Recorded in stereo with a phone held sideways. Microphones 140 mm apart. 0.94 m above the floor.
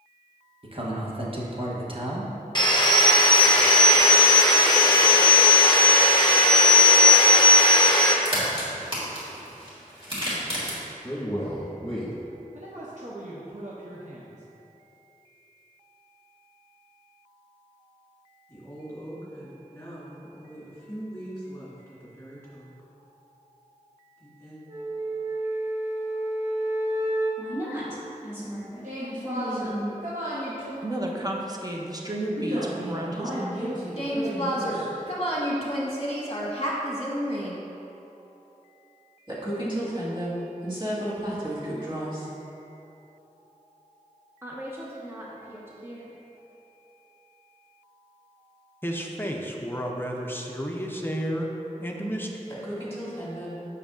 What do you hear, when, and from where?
0.6 s a man speaking: 40° right (ahead or behind), 0.9 m
2.5 s sawing: 30° left (ahead or behind), 0.6 m
8.2 s a crack: 40° right (ahead or behind), 1.7 m
11.0 s a man speaking: 25° left (ahead or behind), 1.2 m
12.5 s a man speaking: 60° right (ahead or behind), 0.6 m
18.5 s a woman speaking: 20° left (ahead or behind), 1.8 m
24.7 s a flute: 25° right (ahead or behind), 1.4 m
27.4 s a woman speaking: 15° right (ahead or behind), 1.9 m
28.8 s a woman speaking: 65° right (ahead or behind), 1.1 m
30.8 s a woman speaking: 25° right (ahead or behind), 0.6 m
32.4 s a woman speaking: 75° right (ahead or behind), 1.9 m
34.0 s a woman speaking: 35° left (ahead or behind), 0.9 m
39.3 s a woman speaking: 35° right (ahead or behind), 1.7 m
44.4 s a woman speaking: 15° right (ahead or behind), 0.6 m
48.8 s a man speaking: 15° left (ahead or behind), 0.5 m
52.5 s a woman speaking: 15° left (ahead or behind), 1.7 m